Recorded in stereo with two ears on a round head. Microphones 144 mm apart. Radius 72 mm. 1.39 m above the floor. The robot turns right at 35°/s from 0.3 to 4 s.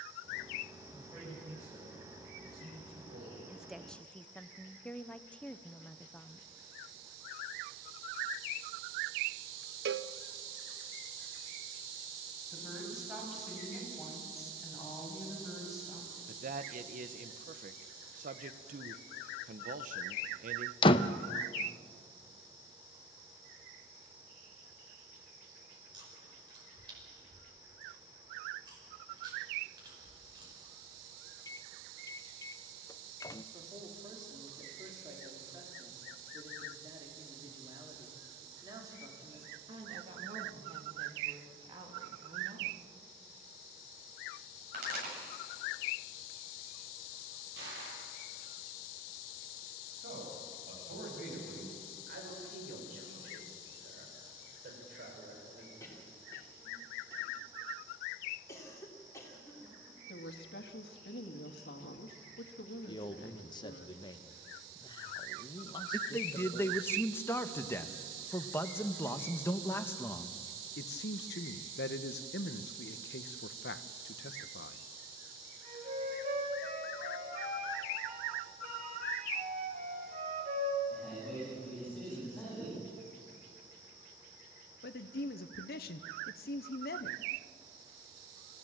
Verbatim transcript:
Instead, she sees something very like tears in her mother's arms. The bird stopped singing at once, and all the other birds stopped singing. That it is imperfect, subject to convulsion, ending. The whole person was at first sight of assessment, with its ecstatic individuality, now struck him as... And I got more than ten cents worth of calories, I know. So, authoritatively... I will pay your charges, sir, said the traveler weakly. There were special spinning wheel songs, which the women... The old woman said to the maid, now, you must... If they did, they would soon starve to death, for buds and blossoms don't last long. It seems to me that it is eminently a case for fact to testify. By the demons of perdition, it seems he met him.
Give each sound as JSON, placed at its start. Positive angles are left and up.
{"t": 0.9, "sound": "a man speaking", "azimuth_deg": 180, "distance_m": 8.5}
{"t": 3.5, "sound": "a woman speaking", "side_deg": -10, "distance_m": 0.7}
{"t": 9.8, "sound": "a cowbell", "side_deg": -80, "distance_m": 0.6}
{"t": 12.5, "sound": "a woman speaking", "side_deg": -5, "distance_m": 7.5}
{"t": 16.3, "sound": "a man speaking", "side_deg": -55, "distance_m": 1.0}
{"t": 20.8, "sound": "a door slam", "side_deg": 30, "distance_m": 0.6}
{"t": 25.9, "sound": "chewing", "side_deg": -30, "distance_m": 5.5}
{"t": 31.4, "sound": "a microwave", "side_deg": 20, "distance_m": 0.6}
{"t": 33.5, "sound": "a man speaking", "side_deg": -25, "distance_m": 4.0}
{"t": 39.7, "sound": "a woman speaking", "side_deg": -35, "distance_m": 2.5}
{"t": 44.7, "sound": "a pop", "side_deg": -60, "distance_m": 8.5}
{"t": 47.6, "sound": "crushing", "side_deg": -80, "distance_m": 6.0}
{"t": 50.0, "sound": "a man speaking", "side_deg": -70, "distance_m": 7.5}
{"t": 52.1, "sound": "a man speaking", "side_deg": -65, "distance_m": 6.5}
{"t": 55.8, "sound": "a cough", "side_deg": 20, "distance_m": 3.5}
{"t": 60.1, "sound": "a woman speaking", "side_deg": 70, "distance_m": 1.9}
{"t": 62.9, "sound": "a man speaking", "side_deg": 30, "distance_m": 1.1}
{"t": 65.9, "sound": "a man speaking", "side_deg": 15, "distance_m": 1.1}
{"t": 70.8, "sound": "a man speaking", "side_deg": 75, "distance_m": 0.9}
{"t": 75.6, "sound": "a flute", "side_deg": -55, "distance_m": 4.0}
{"t": 80.9, "sound": "a man speaking", "side_deg": 5, "distance_m": 10.0}
{"t": 84.8, "sound": "a man speaking", "side_deg": 65, "distance_m": 0.7}